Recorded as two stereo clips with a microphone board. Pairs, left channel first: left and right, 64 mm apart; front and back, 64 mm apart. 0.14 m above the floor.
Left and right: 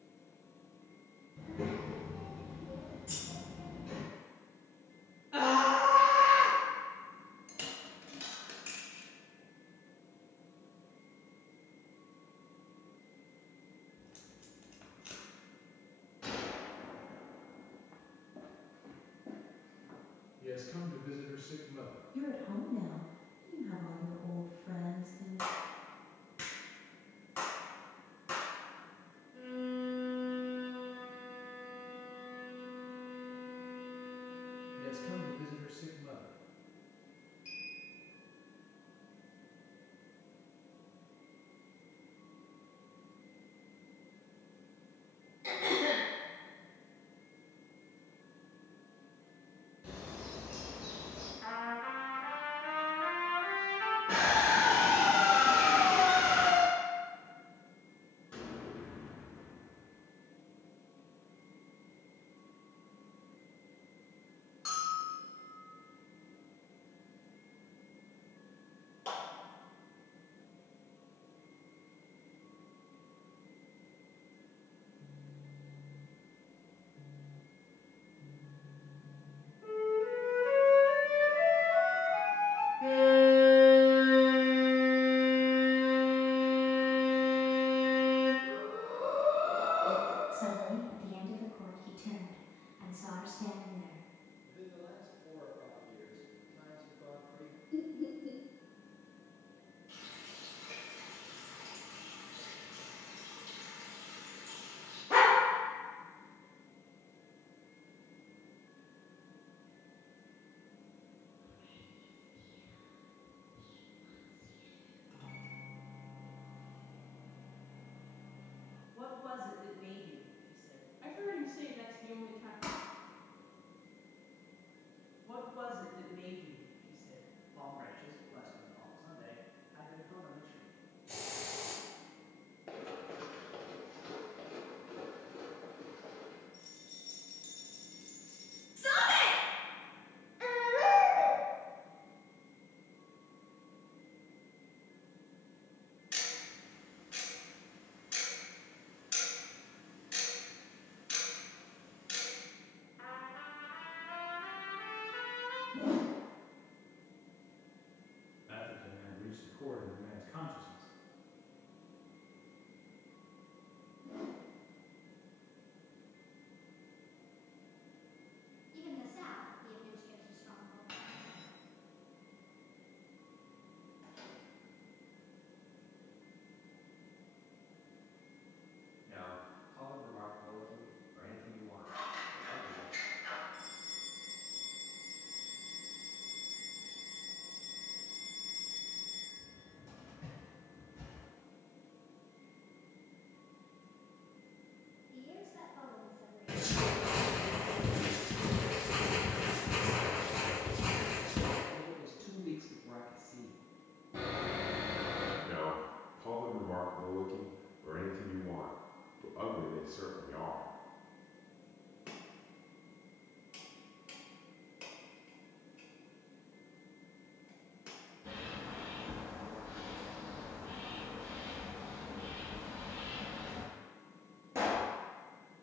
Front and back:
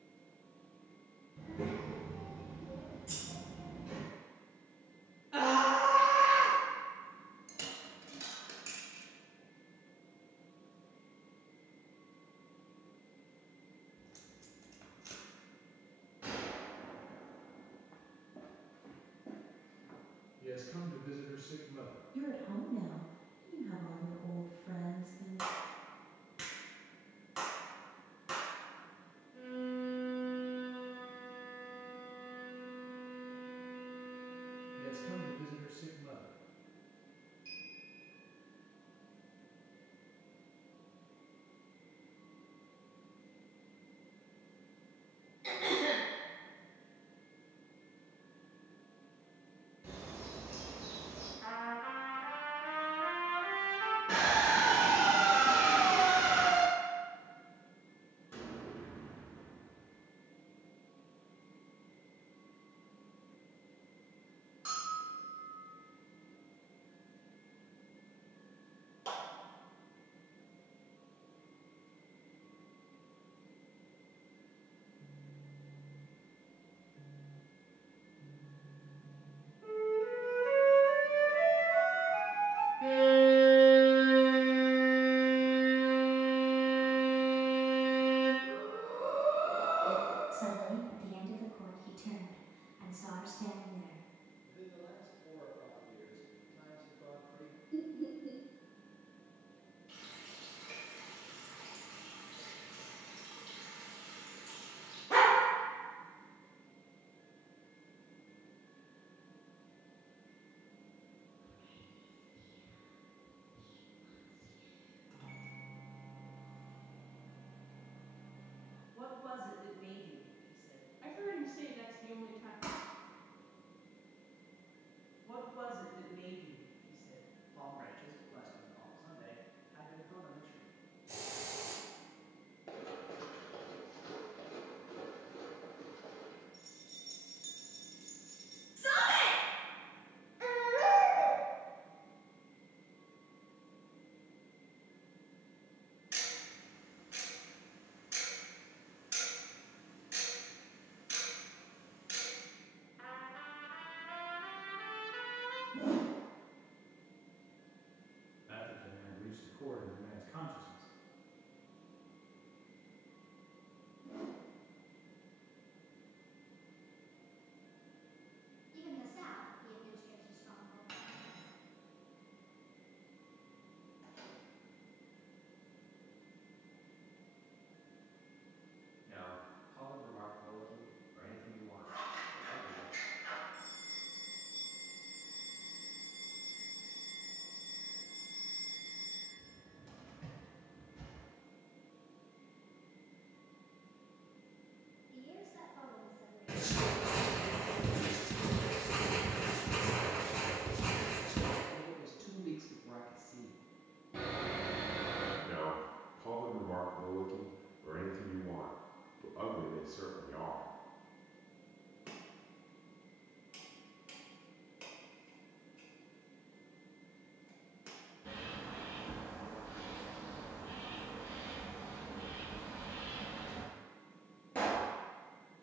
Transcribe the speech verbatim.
Ah! He has come to visit her sick mother. You're at home now. You have all your old friends and... He has come to visit her sick mother. Suddenly, at the end of the court, he turned and saw her standing there. Within the last four or five years, times have gone pretty... What was it that made you? She said. I've heard him say that's the only time. What was it that made you? He said. Palm branches, blessed on Palm Sunday, had been hung on the tree. Stop it! Pathogen had reached a chord in the man's consciousness. Even in the South, the administration stronghold. Now, call it remarkability or anything you want, but I do. The years that followed the separation. And it was two weeks before I could see. Now, call it remarkability or anything you want, but ugly they certainly are.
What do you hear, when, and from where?
1.4 s a child speaking: 150° left, 1.2 m
3.1 s scissors: 40° right, 1.6 m
5.3 s a scream: 120° right, 1.2 m
7.5 s a dropped coin: 150° right, 0.5 m
14.0 s tape being pulled: 160° right, 0.7 m
16.2 s a gunshot: 155° left, 0.6 m
17.9 s footsteps: 30° right, 0.5 m; by 20.3 s 70° right, 1.8 m
20.4 s a man speaking: 120° left, 1.4 m
22.1 s a woman speaking: 130° right, 1.4 m
25.4 s a clap: 100° left, 0.9 m
29.3 s a violin: 55° right, 1.3 m
34.8 s a man speaking: 175° right, 1.2 m
37.5 s a clink: 20° right, 1.7 m
45.4 s throat clearing: 70° right, 0.9 m
49.8 s a bird: 140° right, 1.0 m
51.4 s a trumpet: 155° left, 1.6 m
54.1 s a scream: 90° right, 1.5 m
58.3 s an explosion: 25° left, 0.7 m
64.7 s a bell: 160° right, 1.3 m
69.0 s a clap: 30° left, 1.8 m
75.0 s a phone buzzing: 5° left, 0.6 m
79.6 s a flute: 75° right, 0.7 m
82.8 s a violin: 115° right, 0.6 m
88.4 s breathing: straight ahead, 1.3 m
90.3 s a woman speaking: 95° right, 1.8 m
94.5 s a man speaking: 20° right, 1.4 m
97.7 s laughter: 155° left, 1.0 m
99.9 s a running tap: 85° right, 1.8 m
105.1 s a dog barking: 45° right, 1.6 m
111.4 s whispering: 60° left, 1.2 m
115.1 s a microwave: 70° left, 0.9 m
118.9 s a woman speaking: 135° right, 1.3 m
121.0 s a woman speaking: 65° right, 1.2 m
122.6 s crumpling: 155° right, 1.1 m
125.2 s a woman speaking: 30° right, 1.1 m
127.5 s a man speaking: 80° right, 1.4 m
131.1 s a hiss: 165° left, 0.8 m
132.7 s running footsteps: 15° left, 0.5 m; by 136.4 s 25° right, 2.5 m
136.5 s keys jangling: 85° left, 1.0 m
138.8 s a shout: 30° left, 1.7 m
140.4 s a baby crying: 170° left, 0.8 m
146.1 s ticking: 150° left, 0.8 m
153.0 s a trumpet: 95° left, 0.5 m
155.7 s a whoosh: 35° right, 0.8 m
158.5 s a man speaking: 135° right, 1.3 m
164.0 s a whoosh: 5° right, 1.8 m
168.7 s a woman speaking: 40° left, 1.3 m
170.9 s cutlery clinking: 90° right, 0.8 m
174.0 s a microwave: 20° right, 1.3 m
179.1 s a man speaking: 90° right, 1.9 m
181.8 s scissors: 5° left, 2.0 m
183.5 s a bell: 160° right, 0.6 m
189.4 s a cupboard door: 95° right, 1.7 m
195.1 s a woman speaking: 45° left, 1.5 m
196.5 s writing: 35° right, 0.9 m
201.7 s a woman speaking: 95° right, 1.9 m
204.1 s sawing: 80° right, 1.1 m
205.4 s a man speaking: 105° right, 1.1 m
212.1 s chopping: 140° right, 1.0 m
218.2 s a bird: 55° right, 1.1 m
224.6 s a pop: 60° right, 0.9 m